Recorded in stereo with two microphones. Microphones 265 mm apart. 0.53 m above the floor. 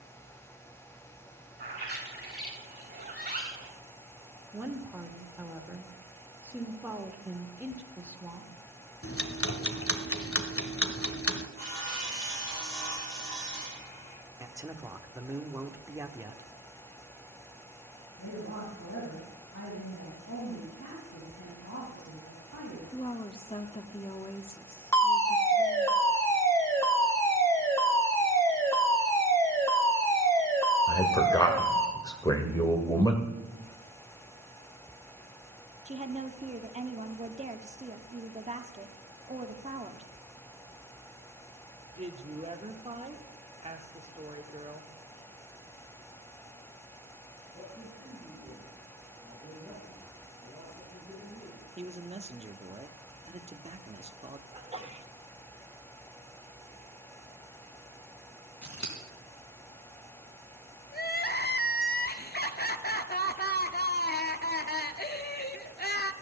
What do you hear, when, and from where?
1.6 s a bird: 35° right (ahead or behind), 3 m
4.5 s a woman speaking: 5° right (ahead or behind), 1.2 m
9.0 s ticking: 50° left (ahead or behind), 1.0 m
11.6 s sawing: 20° left (ahead or behind), 9.5 m
14.4 s a man speaking: 10° right (ahead or behind), 0.9 m
18.2 s a woman speaking: 75° left (ahead or behind), 3.5 m
22.9 s a woman speaking: 20° left (ahead or behind), 0.7 m
24.9 s a fire alarm: 10° left (ahead or behind), 2 m
30.9 s a man speaking: 15° left (ahead or behind), 1.9 m
35.9 s a woman speaking: 25° right (ahead or behind), 1.1 m
42.0 s a woman speaking: 25° right (ahead or behind), 1.3 m
47.5 s a man speaking: 10° left (ahead or behind), 7.5 m
51.8 s a man speaking: 20° right (ahead or behind), 0.7 m
54.5 s a sneeze: 20° right (ahead or behind), 1.3 m
58.6 s scissors: 80° left, 3.5 m
60.9 s crying: 35° left (ahead or behind), 0.8 m